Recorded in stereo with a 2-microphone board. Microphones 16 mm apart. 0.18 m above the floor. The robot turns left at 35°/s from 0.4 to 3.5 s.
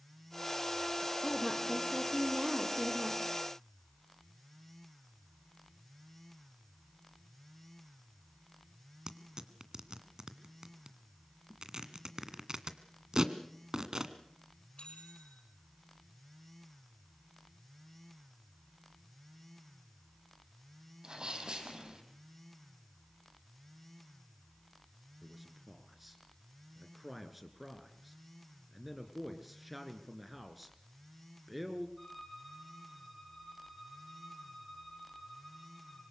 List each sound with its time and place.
1.2 s a woman speaking: 10° left, 5 m; by 3.2 s 60° right, 5 m
9.1 s tearing paper: 35° right (ahead or behind), 1.8 m
14.8 s a bell: 80° left, 6 m
21.0 s a sneeze: 55° right (ahead or behind), 7 m
25.2 s a man speaking: centre (ahead or behind), 2.5 m
32.0 s a violin: 10° left (ahead or behind), 8 m